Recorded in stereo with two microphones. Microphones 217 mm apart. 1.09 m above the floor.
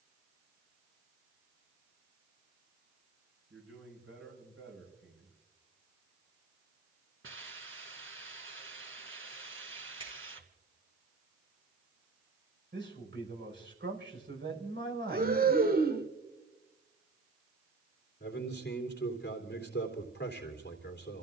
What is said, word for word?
You're doing better and better, Peter. This will be the most scrumptious event in my life. Evans seems to have got mixed up with pressures like ourselves.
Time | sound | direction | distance
3.5 | a man speaking | 85° right | 5 m
7.2 | a hiss | 65° right (ahead or behind) | 2 m
10.0 | a finger snap | 25° right (ahead or behind) | 3.5 m
12.7 | a man speaking | 60° right (ahead or behind) | 5.5 m
15.1 | breathing | 45° right (ahead or behind) | 9.5 m
18.2 | a man speaking | 50° left (ahead or behind) | 3 m